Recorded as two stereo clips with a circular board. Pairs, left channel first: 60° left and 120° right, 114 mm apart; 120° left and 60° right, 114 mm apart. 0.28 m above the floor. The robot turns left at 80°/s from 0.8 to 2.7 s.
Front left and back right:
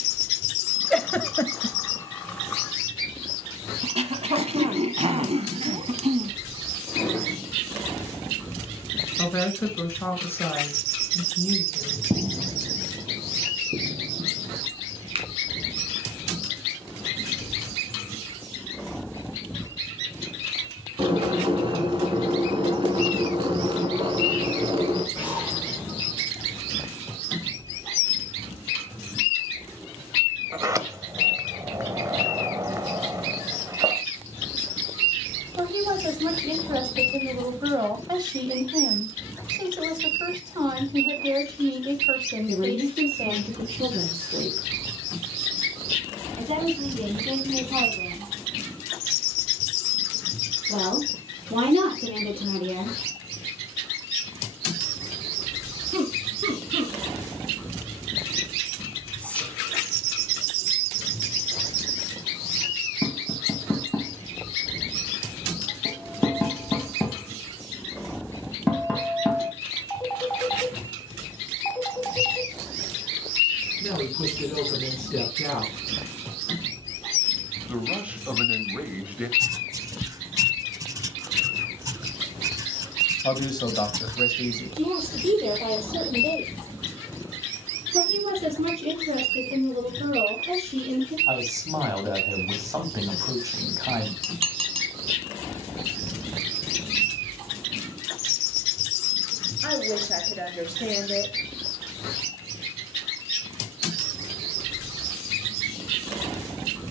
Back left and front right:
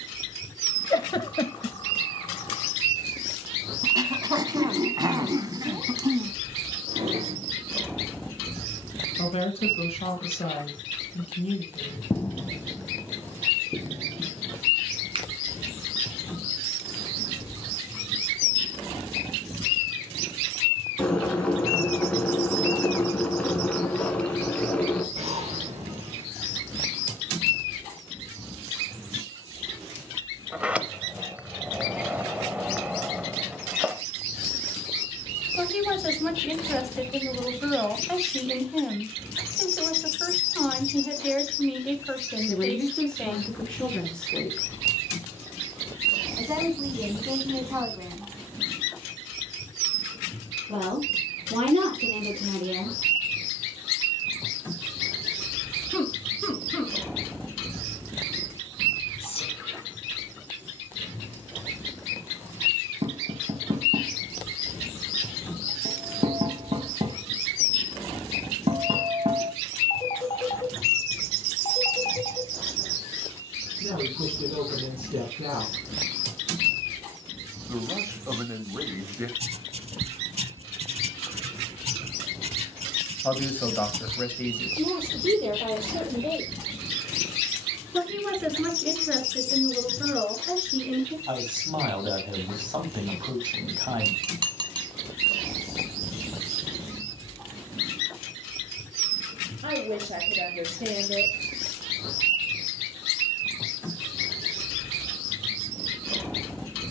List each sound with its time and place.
0.9 s a giggle: 150° left, 0.7 m; by 1.8 s 80° left, 0.7 m
3.8 s throat clearing: 110° right, 1.0 m
6.9 s a drawer: 35° right, 4 m
9.2 s a woman speaking: 130° left, 3 m
12.1 s footsteps: 170° right, 0.5 m; by 14.6 s 140° right, 2 m
15.2 s a finger snap: 90° right, 2.5 m
21.0 s boiling: 160° right, 1.9 m
25.1 s an explosion: 45° right, 3.5 m
30.5 s a sliding door: 125° right, 0.7 m
35.6 s a woman speaking: 145° right, 1.4 m
42.5 s a woman speaking: 155° right, 4 m
46.4 s a woman speaking: 120° right, 2.5 m
50.7 s a woman speaking: 85° right, 5.5 m
55.9 s laughter: 155° right, 3.5 m
59.2 s whispering: 135° left, 2 m
63.0 s tapping: 35° right, 3 m
69.9 s a phone ringing: 135° left, 1.5 m
73.8 s a man speaking: 20° right, 4.5 m
77.7 s a man speaking: 60° right, 1.5 m
79.4 s writing: 65° right, 0.7 m
83.2 s a man speaking: 60° left, 1.6 m
84.7 s a woman speaking: 85° right, 6 m
87.9 s a woman speaking: 140° right, 4 m
91.3 s a man speaking: 75° right, 2 m
94.2 s dishes clattering: 100° right, 1.4 m
99.6 s a woman speaking: 45° right, 4.5 m